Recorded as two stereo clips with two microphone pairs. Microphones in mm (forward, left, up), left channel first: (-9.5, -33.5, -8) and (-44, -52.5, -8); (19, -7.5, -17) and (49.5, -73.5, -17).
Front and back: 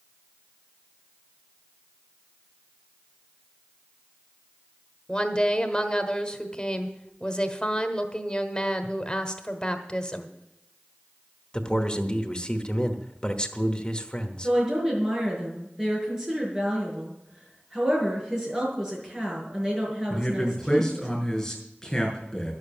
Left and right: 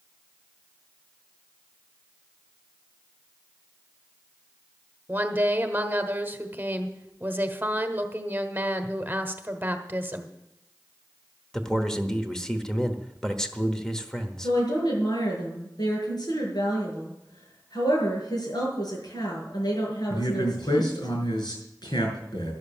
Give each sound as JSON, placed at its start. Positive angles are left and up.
{"t": 5.1, "sound": "a woman speaking", "azimuth_deg": -25, "distance_m": 1.3}
{"t": 11.5, "sound": "a man speaking", "azimuth_deg": 45, "distance_m": 1.1}
{"t": 14.4, "sound": "a woman speaking", "azimuth_deg": 140, "distance_m": 6.5}
{"t": 20.1, "sound": "a man speaking", "azimuth_deg": 110, "distance_m": 5.5}